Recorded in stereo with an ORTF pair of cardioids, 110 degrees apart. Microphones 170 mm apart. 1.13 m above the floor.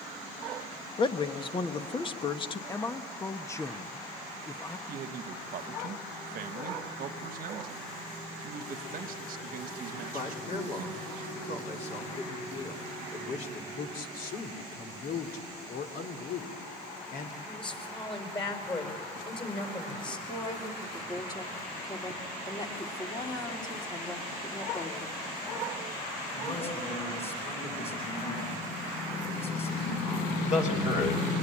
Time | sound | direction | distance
1.0 | a man speaking | 30° left | 1.4 m
2.7 | a man speaking | 15° left | 1.0 m
4.9 | a man speaking | 60° right | 1.5 m
10.1 | a man speaking | 40° left | 3.5 m
13.7 | a man speaking | 60° left | 3 m
17.5 | a woman speaking | 30° left | 5.5 m
20.3 | a woman speaking | 25° left | 3 m
26.3 | a man speaking | 35° left | 10 m
30.4 | a man speaking | 45° left | 5.5 m